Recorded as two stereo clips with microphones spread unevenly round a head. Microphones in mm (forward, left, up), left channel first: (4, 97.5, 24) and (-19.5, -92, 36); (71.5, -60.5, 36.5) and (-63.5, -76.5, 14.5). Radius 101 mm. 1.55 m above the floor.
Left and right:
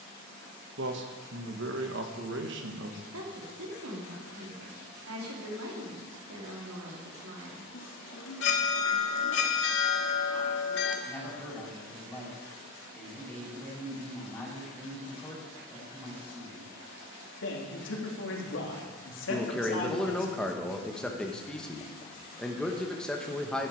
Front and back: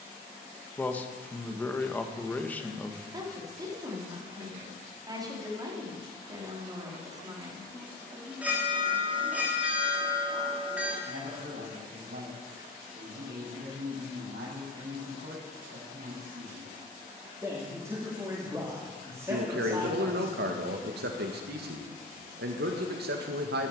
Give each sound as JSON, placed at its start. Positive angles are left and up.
{"t": 0.8, "sound": "a man speaking", "azimuth_deg": -70, "distance_m": 1.3}
{"t": 3.1, "sound": "a woman speaking", "azimuth_deg": -110, "distance_m": 4.0}
{"t": 7.7, "sound": "a chime", "azimuth_deg": 100, "distance_m": 1.5}
{"t": 11.1, "sound": "a man speaking", "azimuth_deg": 165, "distance_m": 5.5}
{"t": 17.4, "sound": "a man speaking", "azimuth_deg": 110, "distance_m": 2.5}
{"t": 19.3, "sound": "a man speaking", "azimuth_deg": 170, "distance_m": 1.3}